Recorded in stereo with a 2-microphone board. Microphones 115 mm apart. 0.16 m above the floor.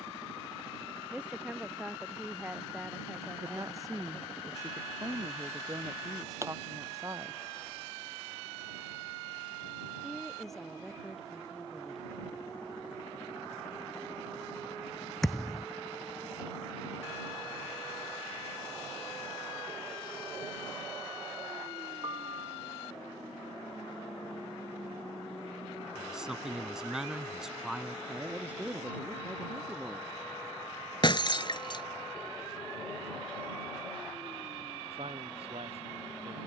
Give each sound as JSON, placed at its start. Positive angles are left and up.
{"t": 1.1, "sound": "a woman speaking", "side_deg": -10}
{"t": 3.2, "sound": "a woman speaking", "side_deg": -30}
{"t": 6.4, "sound": "a pop", "side_deg": -25}
{"t": 10.0, "sound": "a woman speaking", "side_deg": 0}
{"t": 15.2, "sound": "a thud", "side_deg": 0}
{"t": 22.0, "sound": "a piano", "side_deg": -40}
{"t": 26.0, "sound": "a man speaking", "side_deg": -5}
{"t": 28.1, "sound": "a man speaking", "side_deg": -15}
{"t": 31.0, "sound": "breaking glass", "side_deg": 45}
{"t": 34.9, "sound": "a man speaking", "side_deg": -60}